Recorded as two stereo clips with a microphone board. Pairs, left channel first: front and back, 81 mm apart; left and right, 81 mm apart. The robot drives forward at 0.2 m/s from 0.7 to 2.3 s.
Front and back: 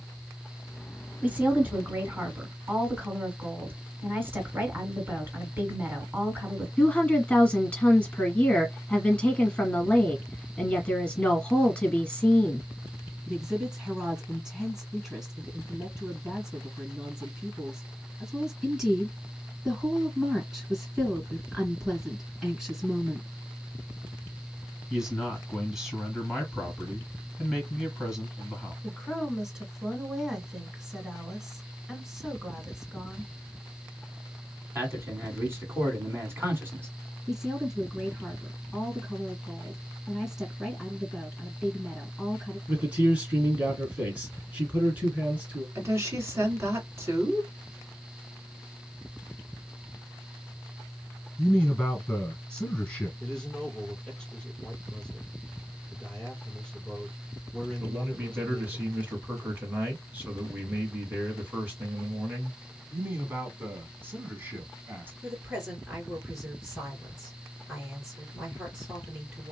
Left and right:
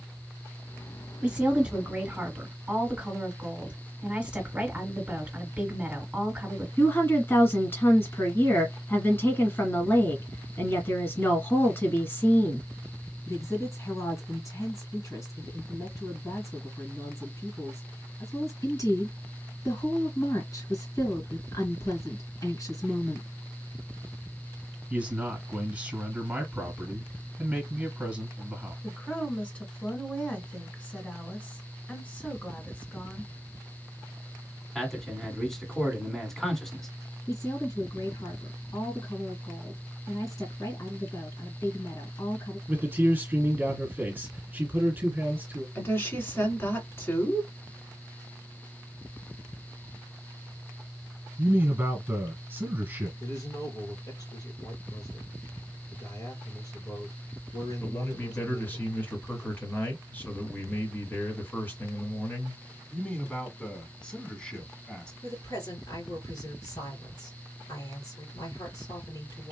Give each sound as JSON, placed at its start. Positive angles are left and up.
{"t": 1.2, "sound": "a woman speaking", "azimuth_deg": -140, "distance_m": 1.5}
{"t": 6.8, "sound": "a woman speaking", "azimuth_deg": 60, "distance_m": 1.1}
{"t": 13.3, "sound": "a woman speaking", "azimuth_deg": 100, "distance_m": 1.8}
{"t": 18.6, "sound": "a woman speaking", "azimuth_deg": 100, "distance_m": 1.8}
{"t": 24.9, "sound": "a man speaking", "azimuth_deg": -110, "distance_m": 1.5}
{"t": 28.8, "sound": "a woman speaking", "azimuth_deg": 115, "distance_m": 1.1}
{"t": 34.8, "sound": "a man speaking", "azimuth_deg": 170, "distance_m": 1.3}
{"t": 37.3, "sound": "a woman speaking", "azimuth_deg": 95, "distance_m": 1.8}
{"t": 42.7, "sound": "a man speaking", "azimuth_deg": -125, "distance_m": 1.6}
{"t": 45.8, "sound": "a woman speaking", "azimuth_deg": 140, "distance_m": 1.5}
{"t": 51.4, "sound": "a man speaking", "azimuth_deg": -65, "distance_m": 1.3}
{"t": 53.2, "sound": "a man speaking", "azimuth_deg": 80, "distance_m": 2.5}
{"t": 57.8, "sound": "a man speaking", "azimuth_deg": 135, "distance_m": 1.5}
{"t": 62.9, "sound": "a man speaking", "azimuth_deg": 160, "distance_m": 1.1}
{"t": 65.2, "sound": "a woman speaking", "azimuth_deg": 105, "distance_m": 2.0}